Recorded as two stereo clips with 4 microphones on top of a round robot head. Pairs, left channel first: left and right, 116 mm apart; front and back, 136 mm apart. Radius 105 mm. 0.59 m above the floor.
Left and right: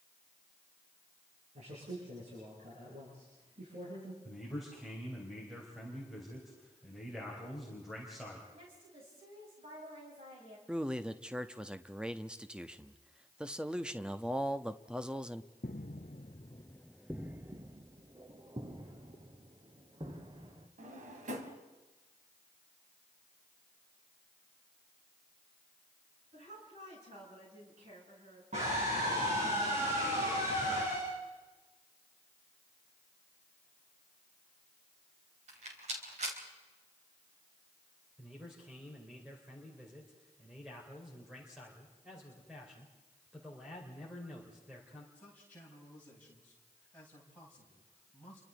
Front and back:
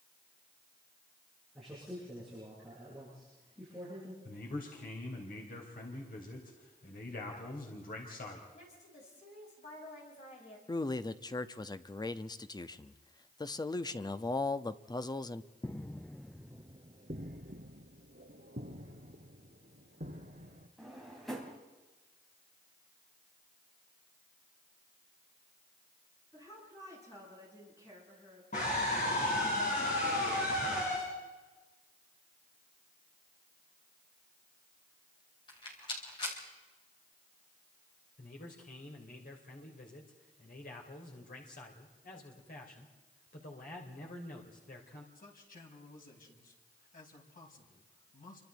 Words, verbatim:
I shall sleep then, Mister Walcott, at once. Before him. The neighbors came and made their friendly visit, and ate apples and drank cider. Next to the serious vital anxiety of... Truly, the church was a great institution, the solution of all the puzzles and... But how could I tell that I didn't care for her? The neighbors came and made their friendly visit, and ate apples and drank cider, as was the fashion, but the lad never noticed their com- Such generalizations as are possible must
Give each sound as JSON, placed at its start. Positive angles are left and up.
{"t": 1.6, "sound": "a man speaking", "azimuth_deg": -90, "distance_m": 9.5}
{"t": 4.2, "sound": "a man speaking", "azimuth_deg": 0, "distance_m": 4.0}
{"t": 8.5, "sound": "a woman speaking", "azimuth_deg": -45, "distance_m": 5.0}
{"t": 10.7, "sound": "a man speaking", "azimuth_deg": -15, "distance_m": 0.9}
{"t": 15.6, "sound": "footsteps", "azimuth_deg": 65, "distance_m": 0.9}
{"t": 20.8, "sound": "a drawer", "azimuth_deg": -90, "distance_m": 2.5}
{"t": 26.3, "sound": "a woman speaking", "azimuth_deg": -70, "distance_m": 9.0}
{"t": 28.5, "sound": "a scream", "azimuth_deg": -45, "distance_m": 5.0}
{"t": 35.5, "sound": "a rattle", "azimuth_deg": -60, "distance_m": 4.0}
{"t": 38.2, "sound": "a man speaking", "azimuth_deg": -5, "distance_m": 3.0}
{"t": 45.1, "sound": "a man speaking", "azimuth_deg": 10, "distance_m": 5.0}